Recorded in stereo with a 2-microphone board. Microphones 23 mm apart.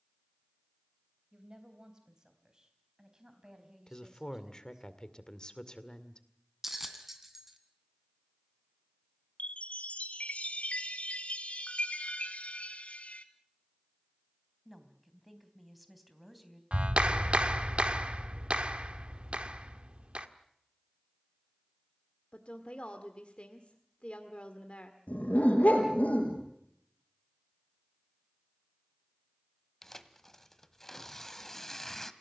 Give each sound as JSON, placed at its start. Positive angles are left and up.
{"t": 1.3, "sound": "a woman speaking", "side_deg": -35, "distance_m": 3.5}
{"t": 3.9, "sound": "a woman speaking", "side_deg": 30, "distance_m": 2.0}
{"t": 6.6, "sound": "a bell", "side_deg": -10, "distance_m": 2.5}
{"t": 9.4, "sound": "a chime", "side_deg": 60, "distance_m": 1.3}
{"t": 14.7, "sound": "a woman speaking", "side_deg": 0, "distance_m": 3.5}
{"t": 16.7, "sound": "a clap", "side_deg": -50, "distance_m": 1.4}
{"t": 22.3, "sound": "a woman speaking", "side_deg": 50, "distance_m": 1.8}
{"t": 25.1, "sound": "a dog barking", "side_deg": 85, "distance_m": 4.5}
{"t": 29.8, "sound": "tearing paper", "side_deg": 15, "distance_m": 1.2}